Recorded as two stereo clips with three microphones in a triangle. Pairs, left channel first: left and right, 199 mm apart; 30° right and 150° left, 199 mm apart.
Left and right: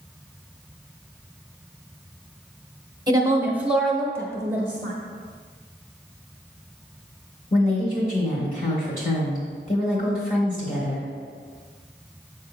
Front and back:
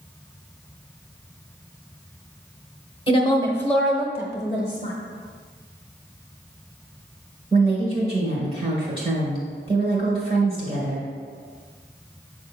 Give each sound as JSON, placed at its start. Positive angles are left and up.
{"t": 3.1, "sound": "a woman speaking", "azimuth_deg": -45, "distance_m": 1.0}
{"t": 7.5, "sound": "a woman speaking", "azimuth_deg": 105, "distance_m": 1.3}